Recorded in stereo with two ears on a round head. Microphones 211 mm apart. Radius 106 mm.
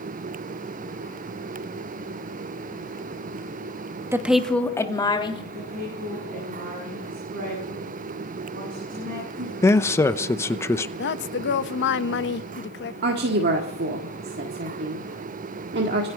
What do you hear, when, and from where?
4.1 s a woman speaking: 10° right (ahead or behind), 1.4 m; by 5.4 s 25° left (ahead or behind), 2.5 m
5.5 s a woman speaking: 35° right (ahead or behind), 8.5 m
9.6 s a man speaking: 10° left (ahead or behind), 0.7 m
11.0 s a woman speaking: 45° left (ahead or behind), 0.7 m
13.0 s a woman speaking: 45° right (ahead or behind), 1.7 m